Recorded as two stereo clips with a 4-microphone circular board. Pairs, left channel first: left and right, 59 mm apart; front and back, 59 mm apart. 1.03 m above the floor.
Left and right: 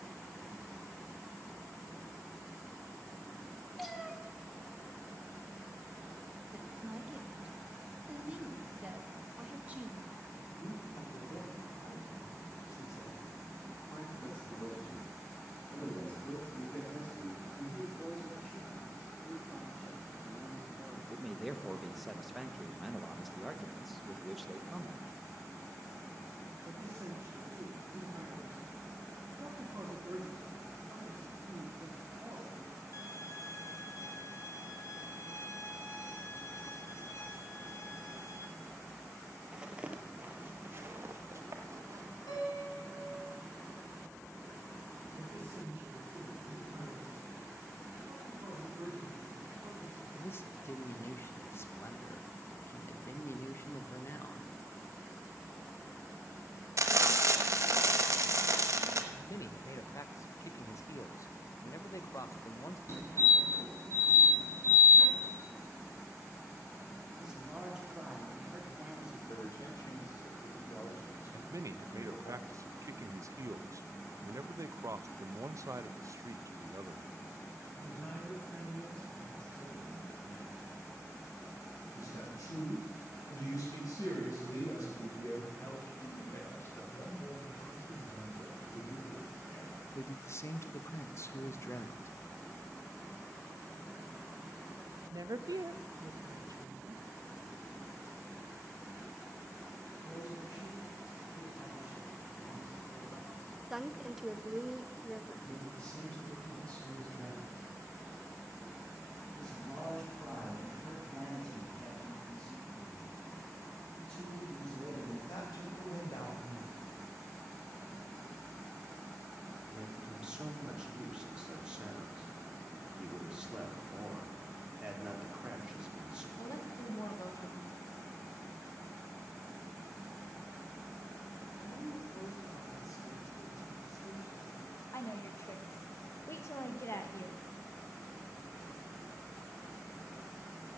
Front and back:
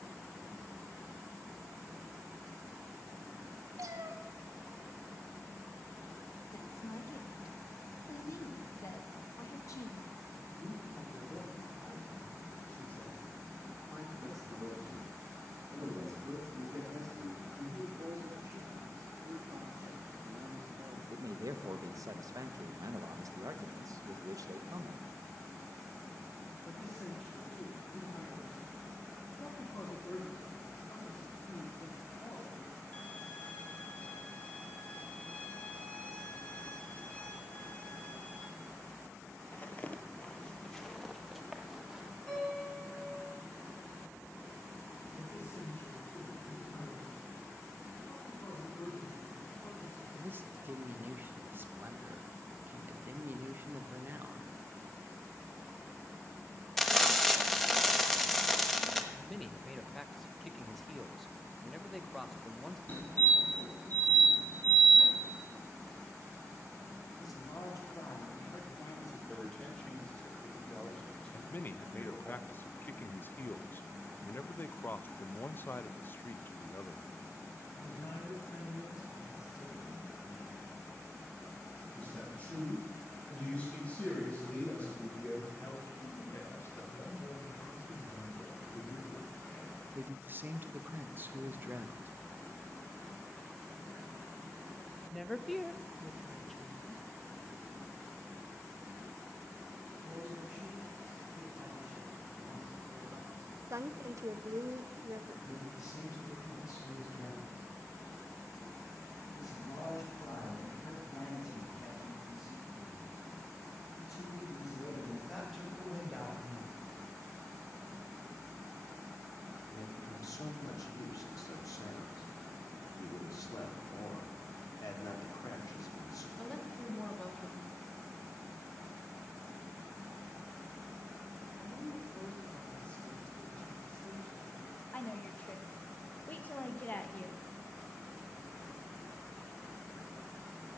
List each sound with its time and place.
3.8 s a cat meowing: straight behind, 1.1 m
6.5 s a woman speaking: 25° right, 1.5 m
10.3 s a man speaking: 60° left, 3.5 m
14.2 s a man speaking: 155° left, 7.5 m
17.9 s a man speaking: 165° left, 2.0 m
21.1 s a man speaking: straight behind, 1.0 m
26.6 s a man speaking: 40° right, 3 m
32.9 s a violin: 65° left, 1.8 m
39.5 s footsteps: 25° right, 1.1 m; by 42.1 s 100° right, 1.6 m
42.3 s a piano: 75° left, 4 m
45.1 s a man speaking: 50° right, 4.5 m
50.1 s a man speaking: 130° left, 1.0 m
56.8 s frying: 85° right, 1.2 m
59.1 s a man speaking: 85° left, 0.8 m
62.9 s a fire alarm: 55° left, 4 m
67.2 s a man speaking: 15° right, 3.5 m
69.3 s a man speaking: 75° left, 3.5 m
71.3 s a man speaking: 55° right, 0.5 m
77.8 s a man speaking: 20° left, 8.5 m
81.9 s a man speaking: 65° left, 6 m
85.6 s a man speaking: 40° left, 3 m
90.0 s a man speaking: 125° left, 0.8 m
95.1 s a woman speaking: 90° right, 0.7 m
100.0 s a man speaking: 110° left, 8.5 m
103.7 s a woman speaking: 170° right, 0.6 m
105.5 s a man speaking: 20° left, 7 m
109.3 s a man speaking: 10° left, 8 m
115.3 s a man speaking: 85° left, 4.5 m
119.7 s a man speaking: 15° right, 2.5 m
126.4 s a woman speaking: 75° left, 2.5 m
131.6 s a woman speaking: 70° left, 3.5 m
134.9 s a woman speaking: 55° left, 1.2 m